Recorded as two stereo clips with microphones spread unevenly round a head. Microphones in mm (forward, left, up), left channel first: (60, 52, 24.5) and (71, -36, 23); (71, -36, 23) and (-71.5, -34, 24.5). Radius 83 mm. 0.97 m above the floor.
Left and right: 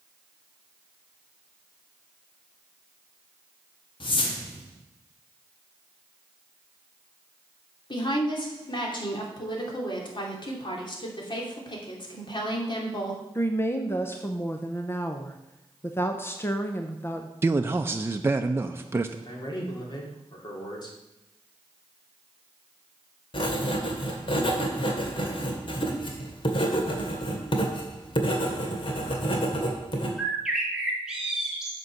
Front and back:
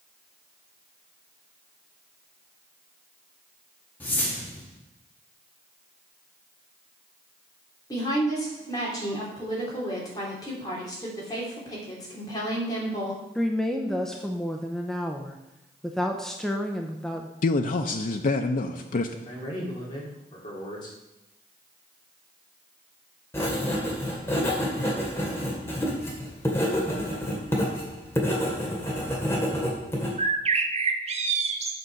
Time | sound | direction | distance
4.0 | a whoosh | 80° left | 2 m
7.9 | a woman speaking | 65° left | 2.5 m
13.3 | a woman speaking | 80° left | 0.7 m
17.4 | a man speaking | 20° right | 0.6 m
19.2 | a man speaking | 65° left | 3 m
23.3 | writing | 75° left | 2.0 m
30.2 | a bird | 165° right | 1.0 m